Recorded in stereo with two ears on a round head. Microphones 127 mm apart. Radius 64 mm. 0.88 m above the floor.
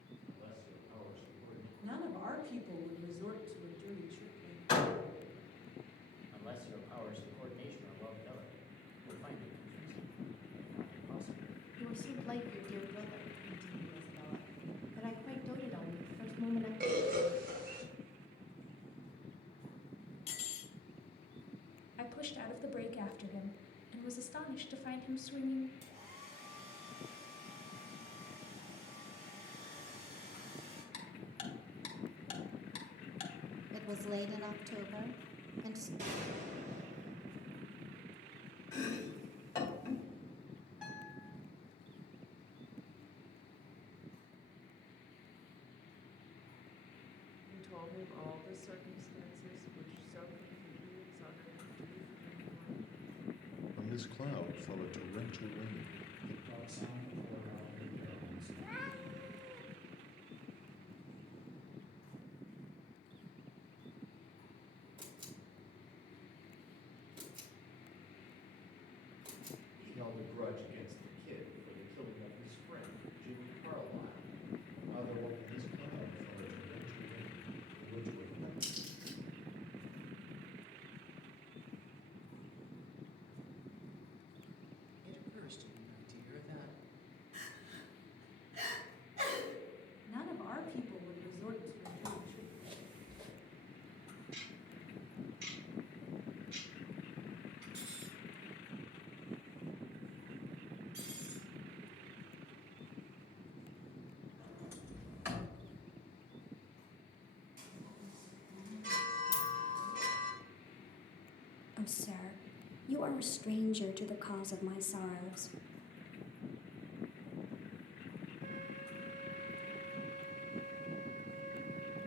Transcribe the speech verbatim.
unless their power supported. None of our people would resort to a dirty trick. Unless you're a powers of coordination or love color. We'll find it confusing, impossible. You were so like your dear brother, continued Isabella, that I quite doted on you the first moment after I pushed out of the brake after him, and was astonished to find him swinging It was late in October, and You told him all the circumstances which so completely exonerated you from Miss Cloud fell a torrential rain. The cloud sound before her He held a grudge against the kid for the killing of his friend, Jimmy Carlisle. Although Miss Cloud fell a torrential rain, the woods were wet. It occurs to me, my dear, that none of our people would resort to a dirty trick. Oh, sir, you are a stranger to the cause of my sorrows.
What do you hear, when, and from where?
0.2 s a man speaking: 65° right (ahead or behind), 1.8 m; by 1.7 s 35° right (ahead or behind), 1.1 m
1.8 s a woman speaking: 40° right (ahead or behind), 1.9 m
4.7 s a door slam: 35° left (ahead or behind), 2 m
6.3 s a man speaking: 10° right (ahead or behind), 2 m
11.8 s a woman speaking: 10° left (ahead or behind), 1.3 m
16.8 s a bird: 70° right (ahead or behind), 1.2 m
20.3 s cutlery clinking: 45° left (ahead or behind), 0.8 m
22.0 s a woman speaking: 65° left (ahead or behind), 1.0 m
25.8 s a hair dryer: 45° right (ahead or behind), 1.7 m
30.9 s ticking: 40° left (ahead or behind), 1.4 m
33.7 s a woman speaking: 25° right (ahead or behind), 0.6 m
36.0 s a gunshot: 50° right (ahead or behind), 1.2 m
38.7 s chopping: 25° left (ahead or behind), 2 m
40.8 s a guitar: 5° right (ahead or behind), 2.5 m
47.5 s a woman speaking: centre (ahead or behind), 0.6 m
53.8 s a man speaking: 35° left (ahead or behind), 0.5 m
56.5 s a man speaking: 35° right (ahead or behind), 2.5 m
58.5 s a cat meowing: centre (ahead or behind), 0.7 m
65.0 s a camera shutter: 40° right (ahead or behind), 2 m
69.8 s a man speaking: 60° right (ahead or behind), 1.4 m
75.4 s a man speaking: 40° right (ahead or behind), 3 m
78.6 s a crack: 40° right (ahead or behind), 3 m
85.0 s a woman speaking: 65° right (ahead or behind), 1.2 m
87.3 s crying: 55° right (ahead or behind), 3 m
90.1 s a woman speaking: 15° left (ahead or behind), 1.4 m
91.8 s footsteps: 20° right (ahead or behind), 1.4 m; by 93.3 s 30° right (ahead or behind), 1.6 m
94.3 s ticking: 80° right, 3 m
97.7 s cutlery clinking: 85° right, 3 m
104.4 s a sliding door: 20° right (ahead or behind), 2.5 m
107.6 s a chime: 65° right (ahead or behind), 1.8 m
109.3 s a dropped coin: 25° left (ahead or behind), 2.5 m
111.8 s a woman speaking: 35° left (ahead or behind), 0.6 m
118.4 s a flute: 55° right (ahead or behind), 0.6 m